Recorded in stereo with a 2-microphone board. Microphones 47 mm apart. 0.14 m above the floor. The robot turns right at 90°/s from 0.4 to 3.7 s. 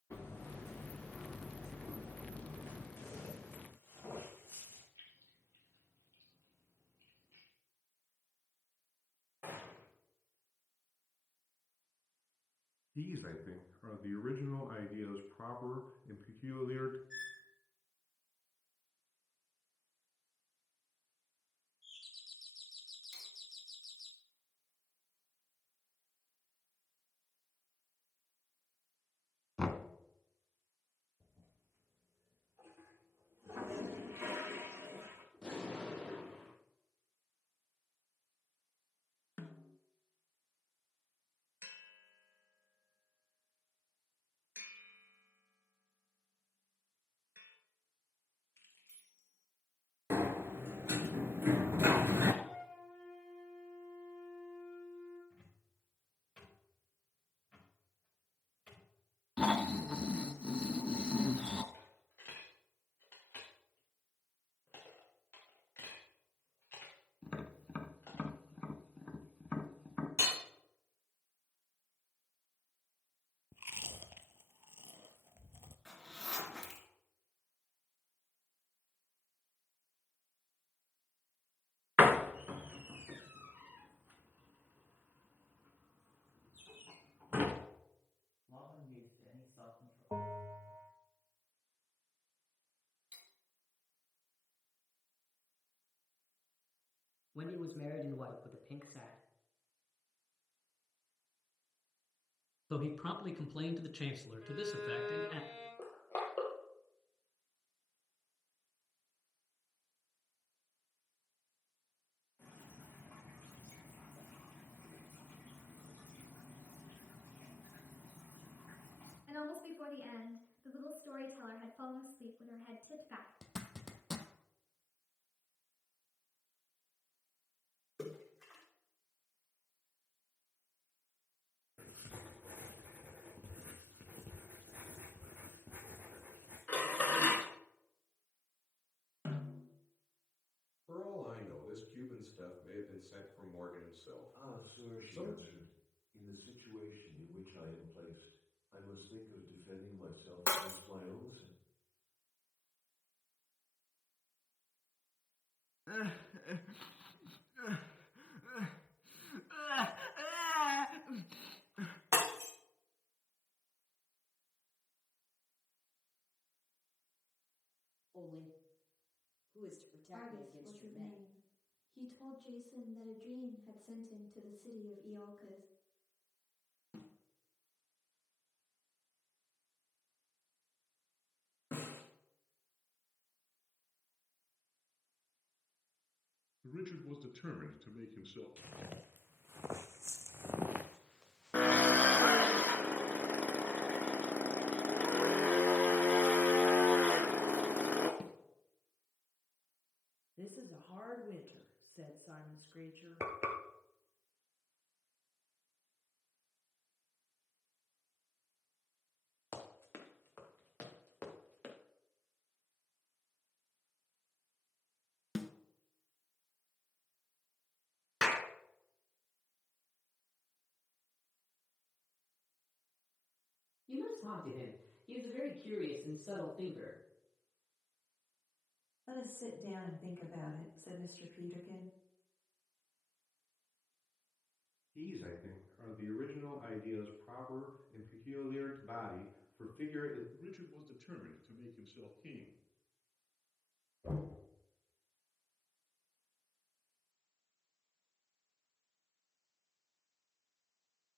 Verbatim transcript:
These, I think, are the original ideas proper and peculiar Wendy was married in white with a pink satin. So he promptly complained to the chancellor to this effect and And almost before the end, the little storyteller had fallen asleep with her head tipped back. For all I know, this Cuban stuff may have been sent from Morgan himself. Ah, sir, she answered. In the situation in which I am placed, I must think of defending myself against my own sin. Only, who is to protect me against your men? He told Jason that a dream had sent him to the city of Iolcus. Richard was determined to make himself. This is a hard winter, said Simon Screecher. You must talk to him. He has a very curious and subtle thinker. Let us sit down and think about it, said Mister Peterkin. These, I think, are the original ideas proper and peculiar to body for figure. Richard was determined to make himself king.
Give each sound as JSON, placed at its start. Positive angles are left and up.
{"t": 0.1, "sound": "hammering", "azimuth_deg": 95, "distance_m": 3.5}
{"t": 3.0, "sound": "footsteps", "side_deg": 60, "distance_m": 5.5}
{"t": 5.0, "sound": "keys jangling", "side_deg": -75, "distance_m": 2.5}
{"t": 9.4, "sound": "a gunshot", "side_deg": -40, "distance_m": 4.5}
{"t": 12.9, "sound": "a man speaking", "side_deg": 40, "distance_m": 1.5}
{"t": 17.1, "sound": "a squeak", "side_deg": -15, "distance_m": 2.0}
{"t": 21.8, "sound": "a doorbell", "side_deg": -5, "distance_m": 2.5}
{"t": 23.1, "sound": "cutlery clinking", "side_deg": 5, "distance_m": 5.0}
{"t": 29.6, "sound": "knocking", "side_deg": 20, "distance_m": 0.9}
{"t": 31.2, "sound": "a toilet flushing", "side_deg": -60, "distance_m": 2.0}
{"t": 35.3, "sound": "an explosion", "side_deg": 15, "distance_m": 4.5}
{"t": 39.4, "sound": "a snare drum", "side_deg": 45, "distance_m": 1.0}
{"t": 41.6, "sound": "a bell", "side_deg": -60, "distance_m": 1.1}
{"t": 48.6, "sound": "keys jangling", "side_deg": 65, "distance_m": 2.5}
{"t": 50.1, "sound": "a sliding door", "side_deg": -60, "distance_m": 0.8}
{"t": 52.4, "sound": "a flute", "side_deg": 15, "distance_m": 5.0}
{"t": 55.3, "sound": "a cupboard door", "side_deg": 25, "distance_m": 4.0}
{"t": 59.4, "sound": "snoring", "side_deg": 25, "distance_m": 0.7}
{"t": 61.7, "sound": "a dropped coin", "side_deg": 45, "distance_m": 4.0}
{"t": 67.2, "sound": "tapping", "side_deg": 25, "distance_m": 0.9}
{"t": 70.2, "sound": "hammering", "side_deg": -70, "distance_m": 2.0}
{"t": 73.5, "sound": "chewing", "side_deg": -60, "distance_m": 0.6}
{"t": 75.8, "sound": "a zipper", "side_deg": -5, "distance_m": 2.5}
{"t": 82.0, "sound": "a door slam", "side_deg": -40, "distance_m": 1.4}
{"t": 88.5, "sound": "a man speaking", "side_deg": 65, "distance_m": 4.0}
{"t": 90.1, "sound": "a bell", "side_deg": -75, "distance_m": 1.6}
{"t": 93.1, "sound": "cutlery clinking", "side_deg": -25, "distance_m": 2.5}
{"t": 97.3, "sound": "a man speaking", "side_deg": 25, "distance_m": 1.2}
{"t": 102.7, "sound": "a man speaking", "side_deg": 15, "distance_m": 1.4}
{"t": 104.4, "sound": "a violin", "side_deg": -15, "distance_m": 5.0}
{"t": 105.8, "sound": "crushing", "side_deg": 40, "distance_m": 2.5}
{"t": 112.4, "sound": "dripping", "side_deg": 40, "distance_m": 5.5}
{"t": 119.3, "sound": "a woman speaking", "side_deg": -40, "distance_m": 1.9}
{"t": 123.4, "sound": "a zipper", "side_deg": 10, "distance_m": 0.9}
{"t": 128.0, "sound": "a splash", "side_deg": -5, "distance_m": 4.5}
{"t": 131.8, "sound": "writing", "side_deg": -30, "distance_m": 2.5}
{"t": 136.7, "sound": "dishes clattering", "side_deg": 40, "distance_m": 1.4}
{"t": 139.2, "sound": "a snare drum", "side_deg": -60, "distance_m": 3.0}
{"t": 140.9, "sound": "a man speaking", "side_deg": 5, "distance_m": 5.0}
{"t": 144.3, "sound": "a man speaking", "side_deg": -60, "distance_m": 5.0}
{"t": 150.5, "sound": "breaking glass", "side_deg": 70, "distance_m": 2.5}
{"t": 155.9, "sound": "crying", "side_deg": 25, "distance_m": 0.5}
{"t": 162.1, "sound": "breaking glass", "side_deg": -75, "distance_m": 3.0}
{"t": 168.1, "sound": "a woman speaking", "side_deg": -10, "distance_m": 4.5}
{"t": 170.1, "sound": "a woman speaking", "side_deg": 10, "distance_m": 5.0}
{"t": 176.9, "sound": "a snare drum", "side_deg": -25, "distance_m": 3.0}
{"t": 181.7, "sound": "a snare drum", "side_deg": 50, "distance_m": 2.5}
{"t": 186.6, "sound": "a man speaking", "side_deg": -20, "distance_m": 1.6}
{"t": 188.6, "sound": "footsteps", "side_deg": -30, "distance_m": 1.4}
{"t": 191.5, "sound": "a drill", "side_deg": 35, "distance_m": 0.8}
{"t": 198.2, "sound": "a snare drum", "side_deg": 20, "distance_m": 1.3}
{"t": 200.4, "sound": "a woman speaking", "side_deg": -45, "distance_m": 2.5}
{"t": 203.2, "sound": "frying", "side_deg": -65, "distance_m": 1.4}
{"t": 209.5, "sound": "running footsteps", "side_deg": 55, "distance_m": 2.5}
{"t": 215.3, "sound": "a snare drum", "side_deg": 5, "distance_m": 0.7}
{"t": 218.2, "sound": "a clap", "side_deg": -15, "distance_m": 1.4}
{"t": 223.9, "sound": "a man speaking", "side_deg": 5, "distance_m": 4.5}
{"t": 229.1, "sound": "a woman speaking", "side_deg": 45, "distance_m": 5.5}
{"t": 234.9, "sound": "a man speaking", "side_deg": 30, "distance_m": 3.5}
{"t": 240.3, "sound": "a man speaking", "side_deg": -20, "distance_m": 2.5}
{"t": 244.0, "sound": "knocking", "side_deg": -50, "distance_m": 5.0}